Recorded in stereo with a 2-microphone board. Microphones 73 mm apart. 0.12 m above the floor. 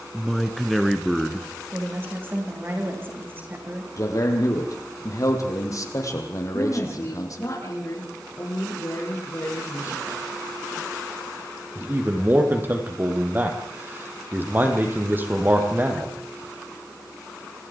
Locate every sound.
0.1 s a man speaking: centre (ahead or behind), 1.6 m
1.7 s a woman speaking: 30° right (ahead or behind), 6.5 m
4.0 s a man speaking: 50° left (ahead or behind), 4.5 m
6.5 s a woman speaking: 40° left (ahead or behind), 7.5 m
11.8 s a man speaking: 25° right (ahead or behind), 4 m